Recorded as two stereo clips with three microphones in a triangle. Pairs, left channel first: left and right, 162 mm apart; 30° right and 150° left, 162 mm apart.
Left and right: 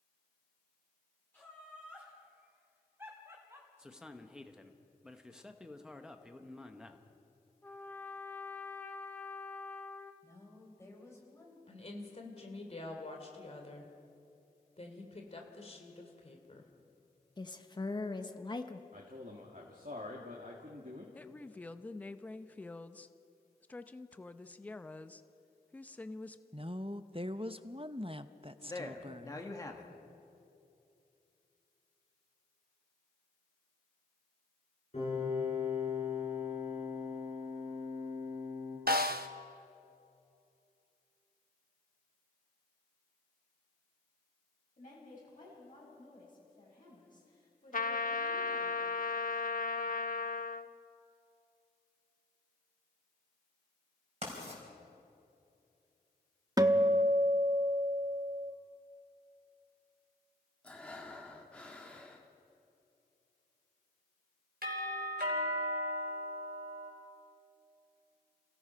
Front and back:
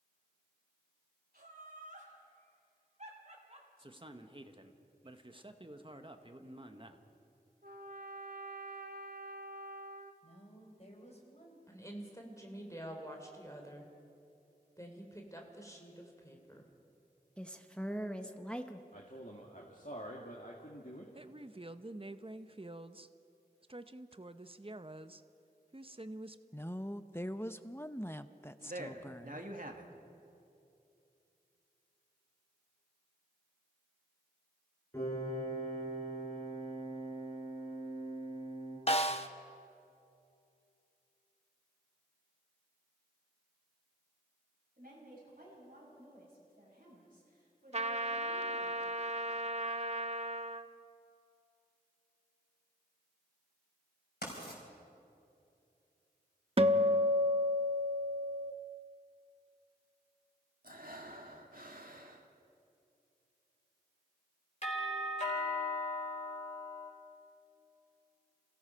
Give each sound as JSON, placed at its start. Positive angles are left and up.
{"t": 1.3, "sound": "laughter", "azimuth_deg": 165, "distance_m": 2.0}
{"t": 3.8, "sound": "a man speaking", "azimuth_deg": -175, "distance_m": 1.1}
{"t": 7.6, "sound": "a trumpet", "azimuth_deg": 170, "distance_m": 1.5}
{"t": 10.2, "sound": "a woman speaking", "azimuth_deg": 15, "distance_m": 4.0}
{"t": 11.7, "sound": "a woman speaking", "azimuth_deg": 40, "distance_m": 3.0}
{"t": 17.4, "sound": "a woman speaking", "azimuth_deg": 50, "distance_m": 1.1}
{"t": 18.9, "sound": "a man speaking", "azimuth_deg": -60, "distance_m": 1.7}
{"t": 21.1, "sound": "a woman speaking", "azimuth_deg": 165, "distance_m": 0.6}
{"t": 26.5, "sound": "a woman speaking", "azimuth_deg": -95, "distance_m": 0.6}
{"t": 28.6, "sound": "a man speaking", "azimuth_deg": 155, "distance_m": 1.7}
{"t": 34.9, "sound": "a piano", "azimuth_deg": 45, "distance_m": 9.0}
{"t": 38.9, "sound": "a snare drum", "azimuth_deg": -80, "distance_m": 0.9}
{"t": 44.8, "sound": "a woman speaking", "azimuth_deg": 120, "distance_m": 6.5}
{"t": 47.7, "sound": "a trumpet", "azimuth_deg": 110, "distance_m": 0.7}
{"t": 54.2, "sound": "writing", "azimuth_deg": -40, "distance_m": 4.5}
{"t": 56.6, "sound": "a guitar", "azimuth_deg": -155, "distance_m": 0.8}
{"t": 60.6, "sound": "breathing", "azimuth_deg": 175, "distance_m": 1.7}
{"t": 64.6, "sound": "a doorbell", "azimuth_deg": -75, "distance_m": 4.5}